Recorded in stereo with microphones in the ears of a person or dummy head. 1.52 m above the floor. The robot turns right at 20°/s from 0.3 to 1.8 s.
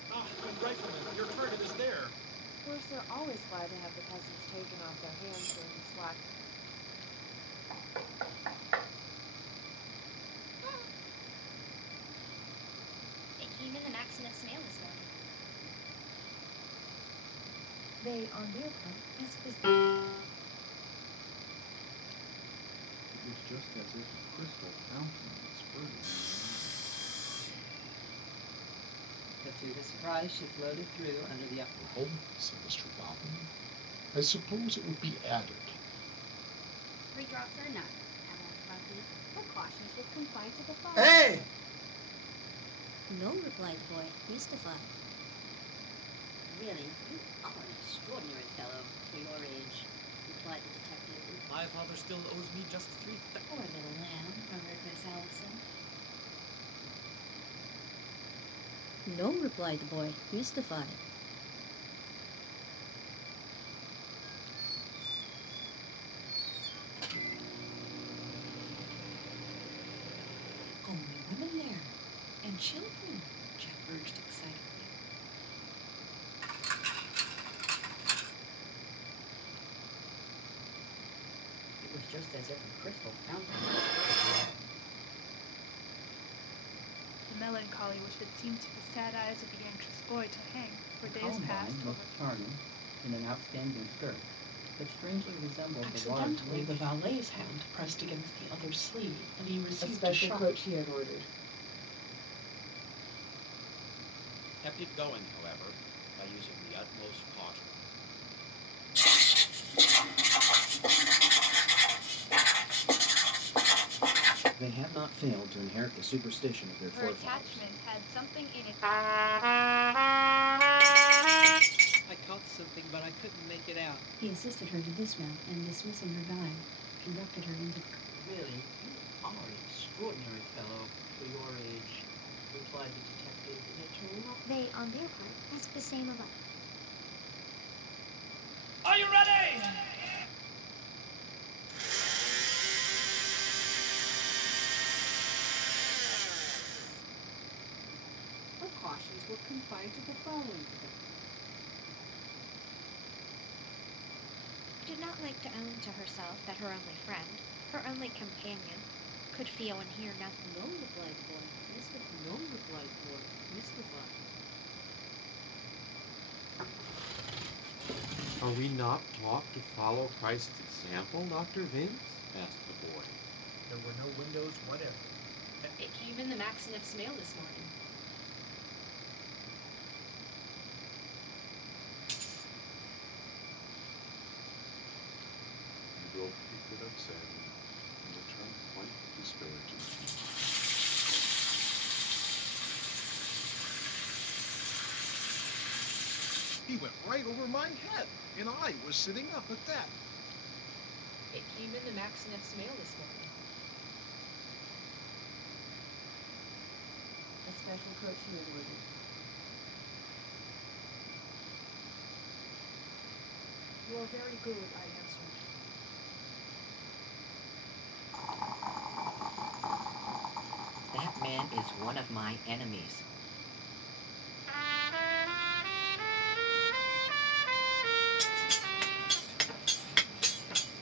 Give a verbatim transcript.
Ah, good rifleman, your target is there. Of course, they're always glad to have the peasants taken off their hands during this whack. They came in the Maximus mail this morning. They, on their part, asked this. It was just as if a crystal fountain spurted in the air. But to his surprise, she floated through under the upper. Well, said Mister Bobbin, I suppose it would be added. Three drops or none, asked Bucky. Precautions were confined to the fall. Hey! No, replied the boy, mystified. Really, you are an extraordinary fellow for your age, replied the detective. My father still owes me just three th- Poor little lamb, murmured Miss Allison. No, replied the boy, mystified. Only women there, and children, Jeff urged excitedly. It was just as if a crystal fountain was. The melancholy which had seemed to the sad eyes of the anxious boy to hang for the days past over. Looked charming in an outstanding skirt that strangely resembled accidentally the, the valet's hand pressed against the other sleeve, and he received a special a shock. Coat he had ordered. He kept it going, however, by using the utmost caution. They had not failed to inherit the superstition of their Her forefathers. Her attachment had something in it. I caught something, but I couldn't make it out. He assisted her to dismount and, dismissing her guide, conducted her into the... Really, you are an extraordinary fellow for your age, replied the detective in a tone of... They, on their part, asked the same of us. Are you ready? Precautions were confined to the following. Did not like to own to herself that her only friend, her only companion, could feel and hear nothing. No, replied the boy. Mystif- no, replied the boy. Mystified. Are we not taught to follow Christ's example, Doctor Vince? Asked the boy. There were no windows whatever. It came in the Maximus mail this morning. Will picked it up sadly and returned quite disparaging. He went right over my head, and I was sitting up at that. It came in the Maximus mail this morning. A special coat she had ordered. You are very good, I answered. That man is one of my enemies.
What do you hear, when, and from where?
0.1 s a man speaking: 135° right, 1.1 m; by 2.2 s 105° right, 1.1 m
2.6 s a woman speaking: 20° left (ahead or behind), 0.8 m
5.3 s cutlery clinking: 40° right (ahead or behind), 1.0 m
7.7 s knocking: 55° right (ahead or behind), 1.1 m
10.6 s a squeak: 35° right (ahead or behind), 0.7 m
13.4 s a woman speaking: centre (ahead or behind), 2.5 m
18.0 s a woman speaking: 20° left (ahead or behind), 1.5 m
19.6 s a piano: 20° left (ahead or behind), 1.4 m
23.1 s a man speaking: 50° right (ahead or behind), 1.1 m
26.0 s sawing: 15° left (ahead or behind), 1.0 m
29.4 s a man speaking: 10° left (ahead or behind), 2 m
31.8 s a man speaking: 30° right (ahead or behind), 1.1 m
37.1 s a woman speaking: 20° left (ahead or behind), 1.8 m
39.4 s a woman speaking: 40° left (ahead or behind), 0.7 m
41.0 s a shout: 15° right (ahead or behind), 0.8 m
43.1 s a woman speaking: 70° right (ahead or behind), 0.7 m
46.4 s a woman speaking: 5° right (ahead or behind), 1.7 m
51.5 s a man speaking: 60° right (ahead or behind), 0.8 m
53.5 s a woman speaking: 5° left (ahead or behind), 2 m
59.1 s a woman speaking: 15° left (ahead or behind), 0.7 m
64.2 s a squeak: 45° right (ahead or behind), 1.3 m
67.0 s a microwave: 15° right (ahead or behind), 1.9 m
70.8 s a woman speaking: 35° right (ahead or behind), 2.5 m
76.4 s a dropped coin: 45° right (ahead or behind), 1.4 m
81.8 s a man speaking: 5° left (ahead or behind), 2.5 m
83.5 s dishes clattering: 40° right (ahead or behind), 0.9 m
87.3 s a woman speaking: 55° left (ahead or behind), 0.6 m
91.0 s a man speaking: 25° right (ahead or behind), 1.4 m
95.8 s a woman speaking: 35° right (ahead or behind), 2.5 m
99.8 s a woman speaking: 25° left (ahead or behind), 1.3 m
104.6 s a man speaking: 40° left (ahead or behind), 1.0 m
109.0 s writing: 15° left (ahead or behind), 2.5 m
114.6 s a man speaking: 20° right (ahead or behind), 1.0 m
116.9 s a woman speaking: 80° left, 0.9 m
118.8 s a trumpet: 5° right (ahead or behind), 0.7 m
120.6 s cutlery clinking: 35° right (ahead or behind), 2 m
122.1 s a man speaking: 35° left (ahead or behind), 0.7 m
124.2 s a woman speaking: 10° right (ahead or behind), 2 m
128.1 s a woman speaking: 5° left (ahead or behind), 2.5 m
134.4 s a woman speaking: 85° left, 0.7 m
138.8 s a shout: 40° right (ahead or behind), 2 m
141.7 s a blender: 65° right (ahead or behind), 0.5 m
148.6 s a woman speaking: 15° right (ahead or behind), 2.0 m
154.8 s a woman speaking: centre (ahead or behind), 0.8 m
160.4 s a woman speaking: 35° right (ahead or behind), 1.3 m
162.1 s a woman speaking: 20° left (ahead or behind), 1.8 m
166.5 s footsteps: 35° right (ahead or behind), 2.5 m; by 168.7 s 5° right (ahead or behind), 2.5 m
168.4 s a man speaking: 55° left (ahead or behind), 0.8 m
173.7 s a man speaking: 65° right (ahead or behind), 1.2 m
175.8 s a woman speaking: 5° left (ahead or behind), 2.5 m
182.1 s a dropped coin: 30° right (ahead or behind), 3 m
185.9 s a man speaking: 30° left (ahead or behind), 1.3 m
189.8 s a running tap: 15° left (ahead or behind), 0.5 m
196.7 s a man speaking: 50° left (ahead or behind), 0.6 m
201.3 s a woman speaking: 25° right (ahead or behind), 2.5 m
207.5 s a woman speaking: 60° right (ahead or behind), 1.2 m
213.9 s a woman speaking: 15° left (ahead or behind), 1.2 m
218.1 s boiling: 10° left (ahead or behind), 2 m
220.9 s a man speaking: 5° left (ahead or behind), 1.4 m
224.5 s a trumpet: 60° right (ahead or behind), 0.9 m
228.2 s scissors: 5° left (ahead or behind), 0.8 m